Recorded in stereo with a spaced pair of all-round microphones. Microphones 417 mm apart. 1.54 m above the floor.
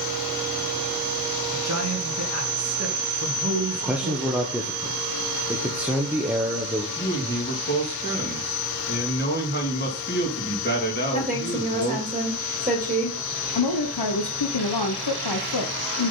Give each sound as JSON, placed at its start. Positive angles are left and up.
{"t": 1.5, "sound": "a man speaking", "side_deg": -40, "distance_m": 1.8}
{"t": 3.7, "sound": "a man speaking", "side_deg": -5, "distance_m": 1.0}
{"t": 7.0, "sound": "a man speaking", "side_deg": 25, "distance_m": 2.5}
{"t": 11.1, "sound": "a woman speaking", "side_deg": -20, "distance_m": 2.5}
{"t": 13.6, "sound": "a woman speaking", "side_deg": 80, "distance_m": 0.8}